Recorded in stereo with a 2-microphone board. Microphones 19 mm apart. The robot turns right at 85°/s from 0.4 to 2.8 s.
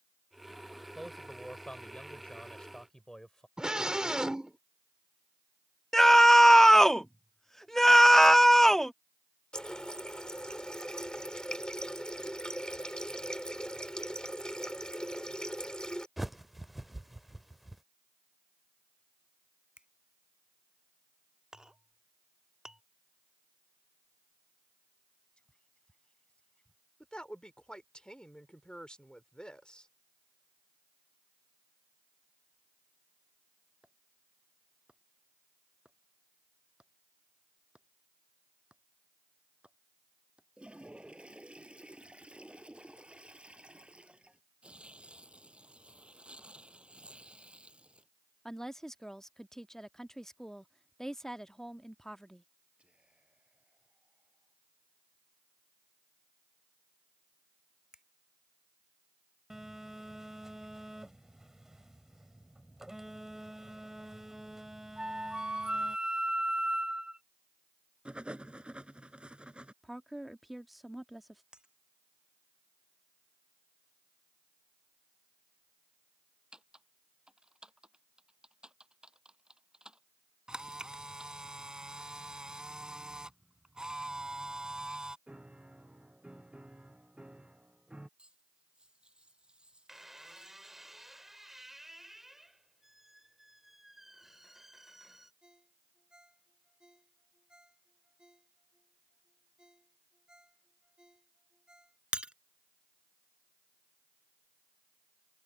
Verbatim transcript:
Close of the war found the younger John a stocky boy of five. No! No! But that would be quite tame in comparison with this. Unless his girls could teach at a country school, they sat at home in poverty. Parker appeared somewhat less of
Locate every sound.
0.8 s a man speaking: 20° right; by 3.5 s 150° left
3.6 s a scream: 45° right (ahead or behind)
5.9 s a scream: 20° left (ahead or behind)
9.5 s a running tap: 50° left (ahead or behind)
16.2 s a bird: 5° right (ahead or behind)
19.8 s a finger snap: 65° right (ahead or behind)
21.5 s a clink: 40° right (ahead or behind)
25.4 s whispering: 65° left (ahead or behind)
27.0 s a woman speaking: 50° left (ahead or behind)
33.8 s chopping: 80° right
40.6 s a toilet flushing: 80° right
44.6 s tearing paper: 80° right
48.5 s a woman speaking: 25° left (ahead or behind)
52.8 s whispering: 85° right
57.9 s a finger snap: 50° right (ahead or behind)
59.5 s a phone buzzing: 25° right (ahead or behind)
65.0 s a flute: 65° right (ahead or behind)
68.0 s writing: 70° right (ahead or behind)
69.8 s a woman speaking: 5° right (ahead or behind)
71.5 s breaking glass: 45° right (ahead or behind)
76.5 s typing on a keyboard: 45° right (ahead or behind)
80.5 s a camera shutter: 45° right (ahead or behind)
85.3 s a piano: 85° right
88.2 s cutlery clinking: 55° right (ahead or behind)
89.9 s a squeak: 15° right (ahead or behind)
95.4 s a ringtone: 50° right (ahead or behind)
102.1 s breaking glass: 75° right (ahead or behind)